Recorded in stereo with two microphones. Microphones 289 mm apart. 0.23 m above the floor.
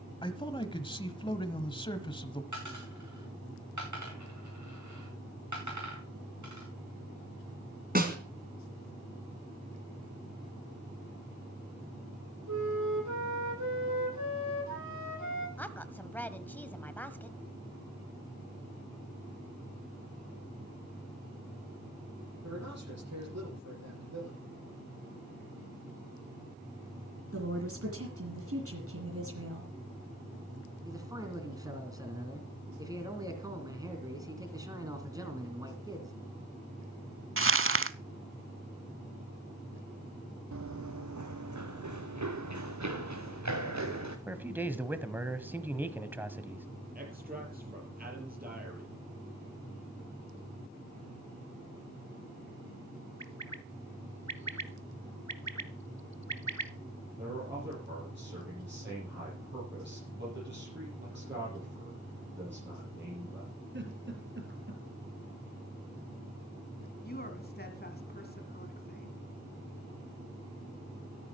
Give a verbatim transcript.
I thought I could see floating on the surface of the... I've got some bread and cheese in my basket. The rhinoceros cares little for adaptability. The Lord was protecting the future king of Israel. He's a fine-looking fellow, said another. If he had only a comb and hair grease, he'd take the shine off a gentleman in white kids. For a few days, the Wither murder seemed unique in atrocities. Extracts from Adam's diary. There are other arts serving the same high purpose, but the discreet lexicographer does not name them. You are a steadfast person, Alexei.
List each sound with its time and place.
0.2 s a man speaking: 15° left (ahead or behind), 1.1 m
2.5 s a dropped coin: 80° right, 5 m
8.0 s a snare drum: 30° right (ahead or behind), 2.5 m
12.5 s a flute: 80° right, 2.5 m
15.6 s a woman speaking: 5° left (ahead or behind), 1.0 m
22.4 s a man speaking: 65° right (ahead or behind), 9.5 m
27.3 s a woman speaking: 50° right (ahead or behind), 2.5 m
30.9 s a man speaking: 15° right (ahead or behind), 2.5 m
37.4 s crumpling: 45° right (ahead or behind), 0.6 m
40.5 s running footsteps: 75° right (ahead or behind), 0.6 m; by 44.2 s 70° right (ahead or behind), 2.5 m
44.3 s a man speaking: 5° right (ahead or behind), 1.1 m
47.0 s a man speaking: 30° right (ahead or behind), 6.5 m
53.2 s a bird: 65° right (ahead or behind), 0.8 m
57.2 s a man speaking: 40° right (ahead or behind), 7.5 m
63.7 s a giggle: 40° right (ahead or behind), 3 m
67.0 s a woman speaking: 35° left (ahead or behind), 2 m